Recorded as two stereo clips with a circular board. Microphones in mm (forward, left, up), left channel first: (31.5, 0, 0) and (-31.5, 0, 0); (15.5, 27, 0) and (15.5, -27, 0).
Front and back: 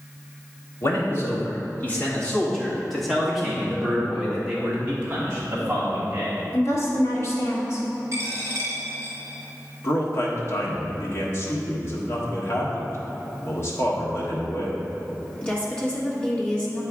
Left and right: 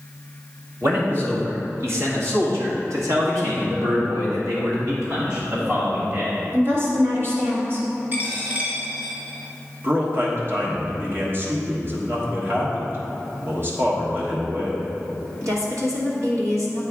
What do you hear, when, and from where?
0.8 s a man speaking: 45° right, 1.8 m; by 6.4 s 130° right, 2.5 m
6.5 s a woman speaking: 45° right, 1.8 m
8.1 s a dropped coin: 140° right, 2.0 m
9.8 s a man speaking: 45° right, 1.4 m
15.4 s a woman speaking: 70° right, 1.6 m